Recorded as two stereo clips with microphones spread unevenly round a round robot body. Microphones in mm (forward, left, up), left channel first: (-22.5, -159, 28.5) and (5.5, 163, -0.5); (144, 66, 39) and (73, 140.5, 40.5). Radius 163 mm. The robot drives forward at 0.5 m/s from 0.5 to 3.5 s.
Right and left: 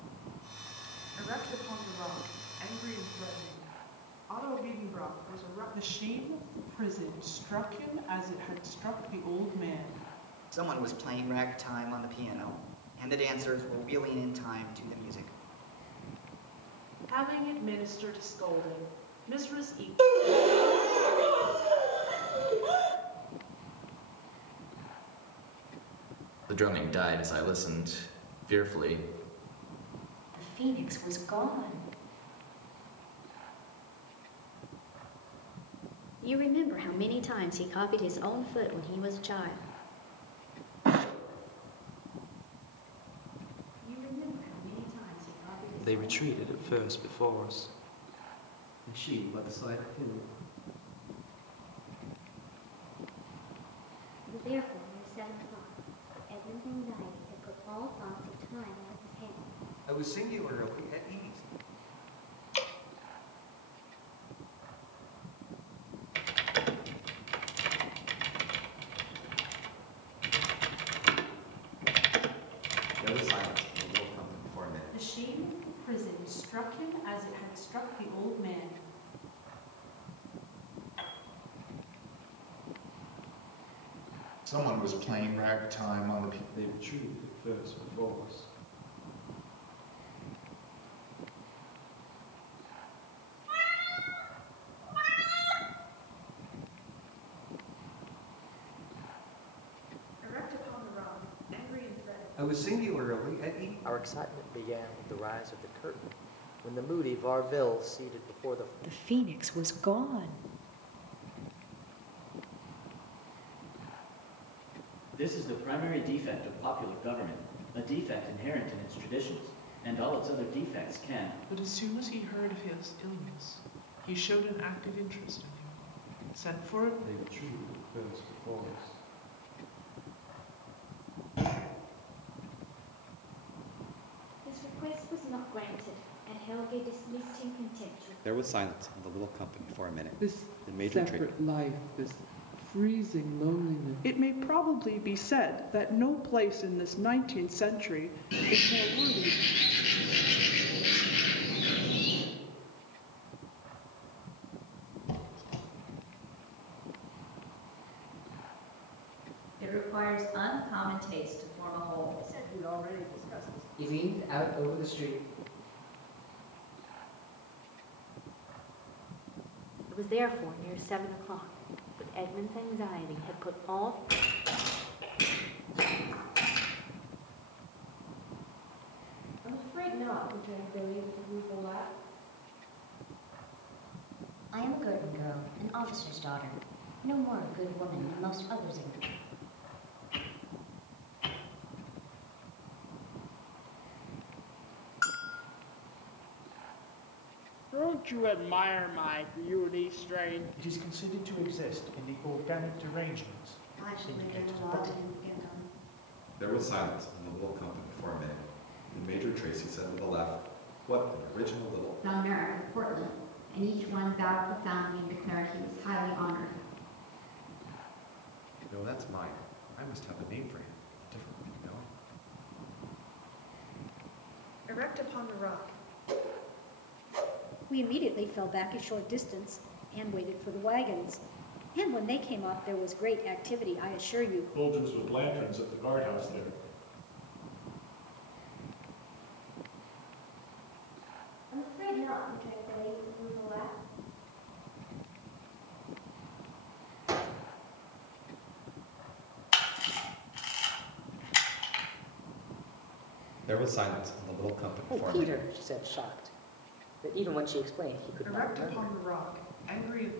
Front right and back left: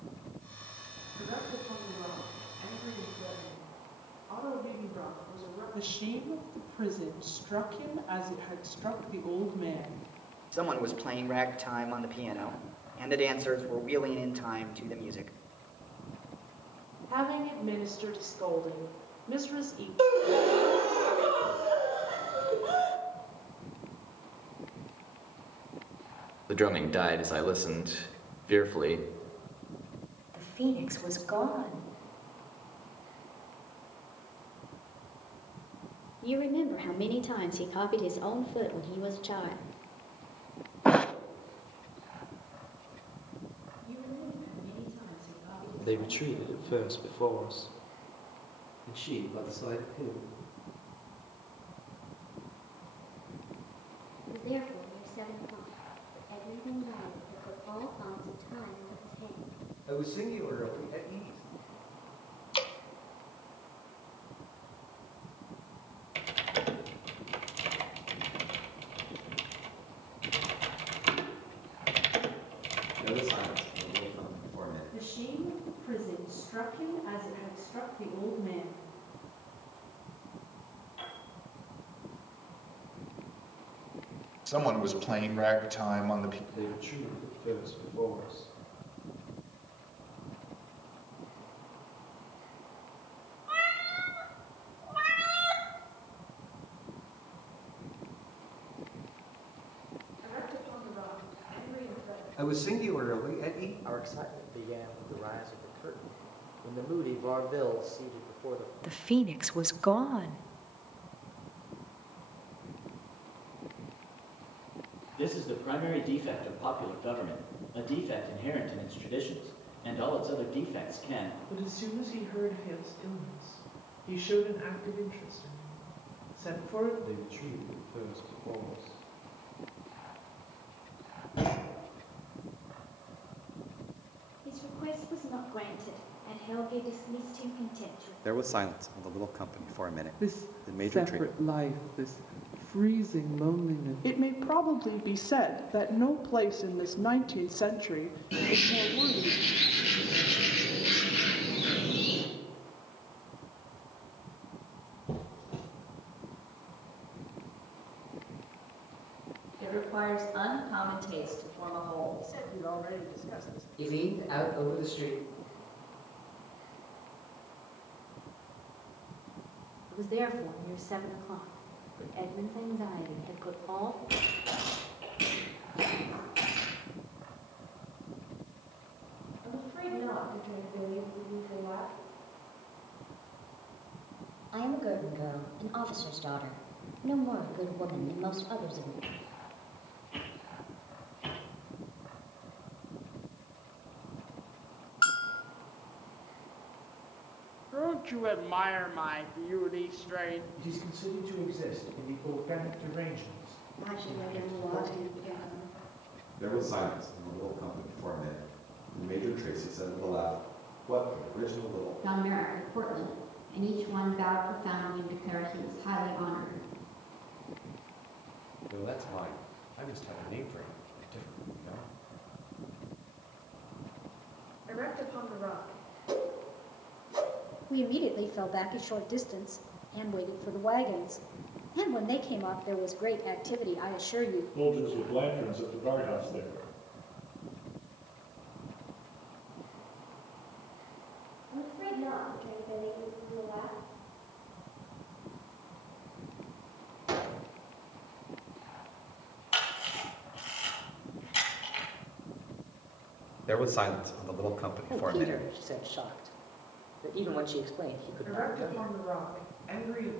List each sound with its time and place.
1.2 s a woman speaking: 170° left, 4 m; by 5.6 s 175° left, 5.5 m
5.7 s a woman speaking: 110° left, 3 m
10.5 s a man speaking: 60° left, 2 m
17.1 s a woman speaking: 115° left, 2 m
20.0 s a gasp: 155° left, 1.1 m
26.5 s a man speaking: 60° left, 2 m
30.3 s a woman speaking: 70° left, 3.5 m
36.2 s a woman speaking: 50° right, 1.4 m
40.9 s a thud: 35° left, 0.6 m
43.8 s a woman speaking: 165° left, 6 m
45.8 s a man speaking: 65° right, 1.4 m
48.9 s a man speaking: 50° right, 5 m
54.3 s a woman speaking: 5° right, 8.5 m
59.9 s a man speaking: 90° right, 2.5 m
62.5 s dripping: 25° right, 1.1 m
66.2 s typing on a keyboard: 140° left, 0.7 m
73.0 s a man speaking: 165° left, 5 m
74.9 s a woman speaking: 115° right, 5 m
81.0 s a piano: 75° right, 3 m
84.5 s a man speaking: 45° left, 4 m
86.5 s a man speaking: 35° right, 7 m
93.5 s a cat meowing: 60° left, 3.5 m
100.2 s a woman speaking: 150° left, 8 m
102.4 s a man speaking: straight ahead, 4.5 m
103.8 s a man speaking: 175° right, 1.2 m
108.8 s a woman speaking: 55° left, 0.8 m
115.2 s a man speaking: 35° right, 8 m
121.5 s a woman speaking: 120° right, 2 m
127.0 s a man speaking: 145° left, 2 m
131.4 s a door slam: 25° right, 3 m
134.4 s a woman speaking: 20° right, 2 m
138.2 s a man speaking: 105° left, 0.9 m
140.2 s a woman speaking: 95° left, 1.0 m
144.0 s a woman speaking: 40° right, 1.1 m
148.3 s a bird: 50° right, 5 m
155.1 s a squeak: 115° right, 1.9 m
159.6 s a woman speaking: 135° left, 4 m
162.2 s a man speaking: straight ahead, 5 m
163.8 s a man speaking: 20° right, 6 m
169.9 s a woman speaking: straight behind, 1.7 m
174.1 s a pop: 175° right, 7 m
179.4 s a woman speaking: 160° left, 7 m
184.5 s a woman speaking: 110° left, 3 m
189.0 s a whoosh: 135° right, 3 m
195.0 s a bell: 15° right, 0.8 m
197.7 s a woman speaking: 140° right, 0.8 m
200.6 s a man speaking: 170° right, 2.5 m
203.8 s a woman speaking: 75° right, 6.5 m
206.4 s a man speaking: 155° right, 5 m
212.0 s a woman speaking: 130° left, 5.5 m
218.7 s a man speaking: 50° right, 2.5 m
224.7 s a woman speaking: 150° right, 2.5 m
226.1 s a whoosh: 90° left, 2.5 m
227.7 s a woman speaking: 35° right, 1.3 m
234.6 s a man speaking: 90° right, 5 m
241.5 s a woman speaking: 150° left, 8.5 m
247.1 s a gunshot: 155° left, 1.2 m
249.5 s a camera shutter: 90° right, 4 m
253.5 s a man speaking: 20° left, 3.5 m
254.9 s a man speaking: 155° left, 1.6 m
258.2 s a woman speaking: 125° right, 4 m